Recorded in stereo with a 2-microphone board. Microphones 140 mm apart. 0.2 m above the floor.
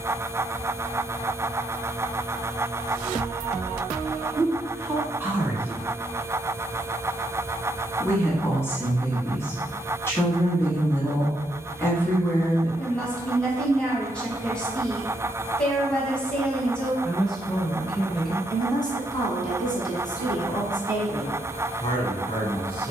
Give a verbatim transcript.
We had all seen babies, children big and little, everywhere. There must be nothing now to check their speed. Fair weather sailing's over. I must go, I can't make it. In the months that followed, I visited the studio almost daily. Pardon, pardon.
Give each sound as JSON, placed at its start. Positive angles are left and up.
{"t": 4.3, "sound": "a man speaking", "side_deg": -15, "distance_m": 1.0}
{"t": 8.0, "sound": "a woman speaking", "side_deg": 15, "distance_m": 1.6}
{"t": 12.8, "sound": "a woman speaking", "side_deg": 5, "distance_m": 1.4}
{"t": 17.0, "sound": "a woman speaking", "side_deg": 0, "distance_m": 1.2}
{"t": 18.5, "sound": "a woman speaking", "side_deg": 30, "distance_m": 2.0}
{"t": 21.8, "sound": "a man speaking", "side_deg": 40, "distance_m": 1.4}